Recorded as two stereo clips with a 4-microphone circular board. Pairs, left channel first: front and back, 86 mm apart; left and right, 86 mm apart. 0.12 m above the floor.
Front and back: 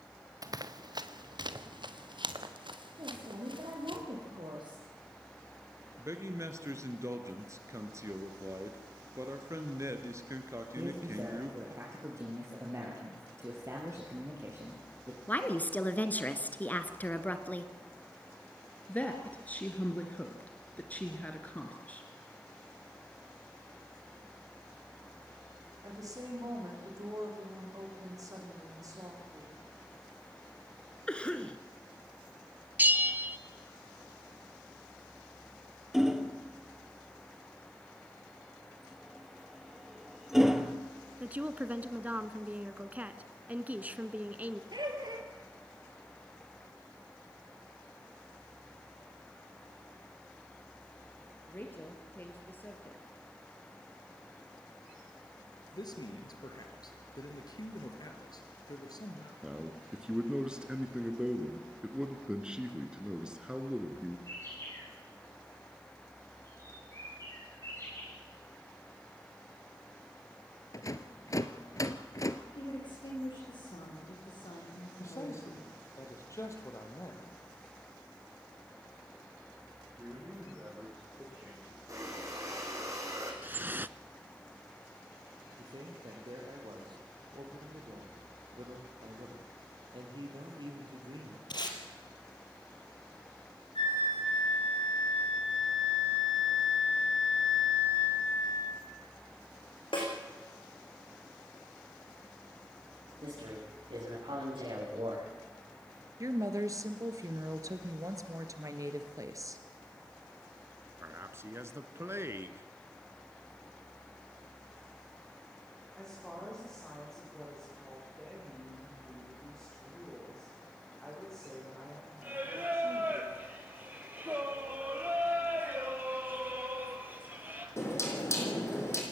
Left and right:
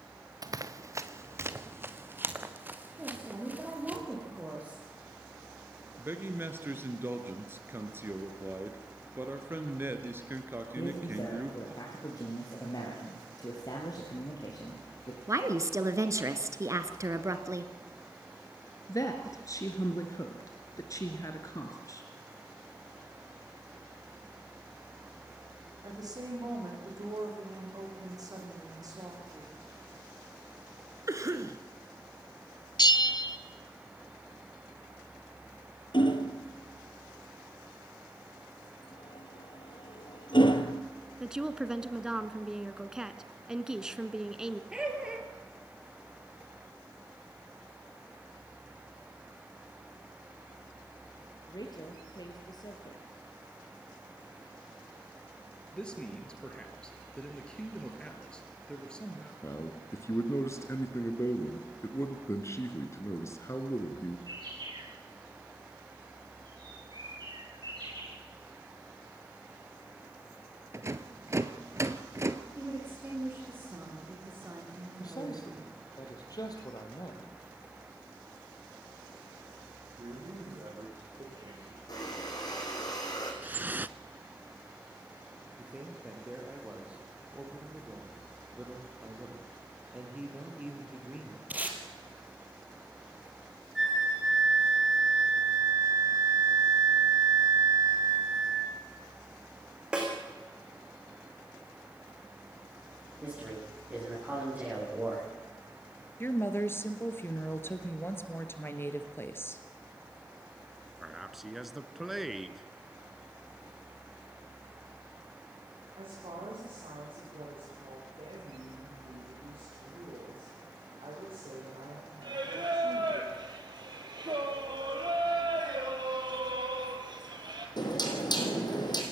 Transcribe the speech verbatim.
Begging Master's indulgence, Kanzio replied, but our friend Ned is concocting a kangaroo. The practical genius of Americans to establish a communication with... Why are you still a venturist? He asked her abruptly. That she humbly hoped that she had accomplished. At the same moment, the door of the room opened suddenly and softly. The jewel prevented Madame from being a coquette, and Guiche from being Amy. Rachel changed the subject. This means, perhaps, that in the kingdom of Alice, there was someone... Now, if you had noticed anything about him, it would have been chiefly to notice how little he... Precisely. That is just what I want. And there I was, opening the door, little by little, and he don't even dream it. History is an appalling tale of war. Your mother's simple funeral took me once more to my native place. Perhaps he has the plague. As far as the science of what is called begging these rules, I would say that I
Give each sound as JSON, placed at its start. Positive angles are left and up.
{"t": 0.4, "sound": "running footsteps", "azimuth_deg": -135, "distance_m": 0.9}
{"t": 3.0, "sound": "a woman speaking", "azimuth_deg": -165, "distance_m": 5.0}
{"t": 6.0, "sound": "a man speaking", "azimuth_deg": -145, "distance_m": 2.0}
{"t": 10.7, "sound": "a man speaking", "azimuth_deg": 125, "distance_m": 3.5}
{"t": 15.3, "sound": "a woman speaking", "azimuth_deg": -60, "distance_m": 1.5}
{"t": 18.9, "sound": "a woman speaking", "azimuth_deg": 65, "distance_m": 1.7}
{"t": 25.8, "sound": "a woman speaking", "azimuth_deg": -135, "distance_m": 7.0}
{"t": 31.1, "sound": "a cough", "azimuth_deg": -70, "distance_m": 1.7}
{"t": 32.8, "sound": "a bell", "azimuth_deg": 115, "distance_m": 0.8}
{"t": 35.9, "sound": "hammering", "azimuth_deg": 95, "distance_m": 1.2}
{"t": 41.2, "sound": "a woman speaking", "azimuth_deg": -155, "distance_m": 1.0}
{"t": 44.7, "sound": "laughter", "azimuth_deg": -170, "distance_m": 2.5}
{"t": 51.5, "sound": "a woman speaking", "azimuth_deg": 60, "distance_m": 3.0}
{"t": 55.7, "sound": "a man speaking", "azimuth_deg": 10, "distance_m": 2.5}
{"t": 59.4, "sound": "a man speaking", "azimuth_deg": 105, "distance_m": 2.0}
{"t": 64.3, "sound": "a bird", "azimuth_deg": -55, "distance_m": 8.0}
{"t": 70.7, "sound": "a rattle", "azimuth_deg": -40, "distance_m": 1.0}
{"t": 72.5, "sound": "a woman speaking", "azimuth_deg": -25, "distance_m": 7.5}
{"t": 75.0, "sound": "a man speaking", "azimuth_deg": 50, "distance_m": 3.5}
{"t": 80.0, "sound": "a man speaking", "azimuth_deg": -125, "distance_m": 6.5}
{"t": 81.9, "sound": "breathing", "azimuth_deg": 130, "distance_m": 5.5}
{"t": 83.4, "sound": "dripping", "azimuth_deg": -140, "distance_m": 0.5}
{"t": 85.6, "sound": "a man speaking", "azimuth_deg": -165, "distance_m": 4.5}
{"t": 91.5, "sound": "tape being pulled", "azimuth_deg": -20, "distance_m": 3.0}
{"t": 93.8, "sound": "a flute", "azimuth_deg": -5, "distance_m": 5.0}
{"t": 99.9, "sound": "a snare drum", "azimuth_deg": -15, "distance_m": 6.0}
{"t": 103.2, "sound": "a man speaking", "azimuth_deg": -160, "distance_m": 8.0}
{"t": 106.2, "sound": "a woman speaking", "azimuth_deg": 145, "distance_m": 1.9}
{"t": 111.0, "sound": "a man speaking", "azimuth_deg": -175, "distance_m": 1.2}
{"t": 116.0, "sound": "a woman speaking", "azimuth_deg": -85, "distance_m": 7.0}
{"t": 122.2, "sound": "singing", "azimuth_deg": -115, "distance_m": 3.0}
{"t": 127.8, "sound": "knocking", "azimuth_deg": 55, "distance_m": 4.0}